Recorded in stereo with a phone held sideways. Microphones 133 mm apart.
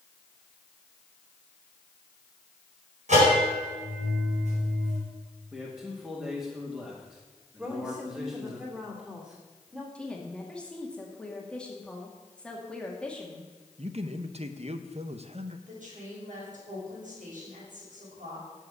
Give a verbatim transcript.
We have two full days' food left, and no Growing more symptoms of a positions of... febrile pulse. No. She had never seen so queer a fishing pole, so queer a fisherman. You can imitate the old fellow's hammer. The train left Oakland Station at six o'clock.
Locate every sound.
3.1 s a bell: 65° right (ahead or behind), 4.5 m
5.5 s a man speaking: 10° right (ahead or behind), 2 m
7.6 s a woman speaking: 10° right (ahead or behind), 2.5 m
9.9 s a woman speaking: 5° left (ahead or behind), 2 m
13.8 s a man speaking: 55° right (ahead or behind), 0.9 m
15.7 s a woman speaking: 80° right, 5 m